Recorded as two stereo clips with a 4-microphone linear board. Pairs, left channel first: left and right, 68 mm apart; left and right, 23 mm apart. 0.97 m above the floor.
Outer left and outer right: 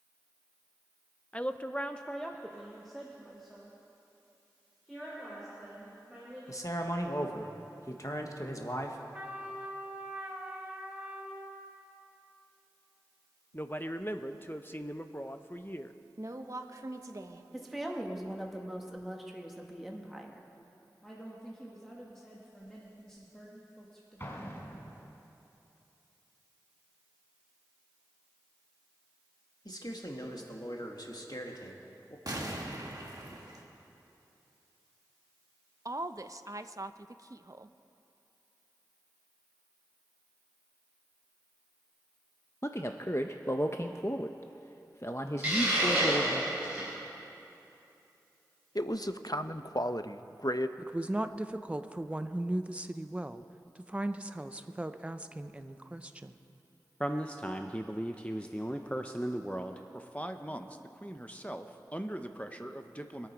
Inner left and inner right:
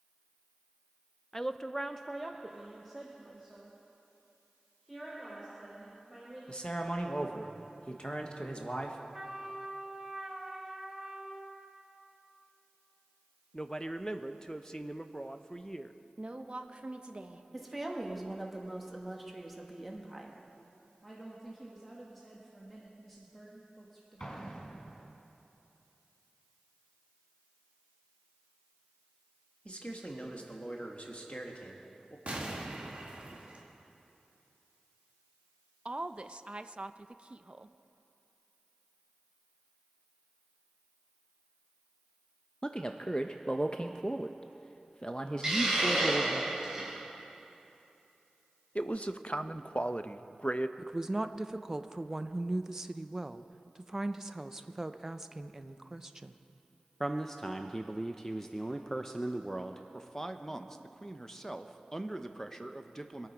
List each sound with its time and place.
1.3 s a woman speaking: 15° left (ahead or behind), 0.6 m; by 6.4 s centre (ahead or behind), 5 m
6.5 s a man speaking: 50° left (ahead or behind), 1.2 m
9.1 s a trumpet: 20° right (ahead or behind), 1.3 m
13.5 s a man speaking: 30° left (ahead or behind), 0.6 m
16.2 s a woman speaking: 55° right (ahead or behind), 0.9 m
17.5 s a woman speaking: centre (ahead or behind), 1.5 m
21.0 s a woman speaking: 5° left (ahead or behind), 1.6 m
24.2 s an explosion: 35° left (ahead or behind), 2 m
29.6 s a man speaking: 70° left (ahead or behind), 1.5 m
32.3 s an explosion: 65° right (ahead or behind), 1.7 m
35.9 s a woman speaking: 55° right (ahead or behind), 0.5 m
42.6 s a man speaking: 40° left (ahead or behind), 0.6 m
45.4 s a hiss: 20° right (ahead or behind), 5 m
48.8 s a man speaking: 65° left (ahead or behind), 0.6 m
50.8 s a woman speaking: 20° right (ahead or behind), 0.5 m
57.0 s a man speaking: 15° left (ahead or behind), 0.6 m
59.9 s a man speaking: 20° left (ahead or behind), 0.7 m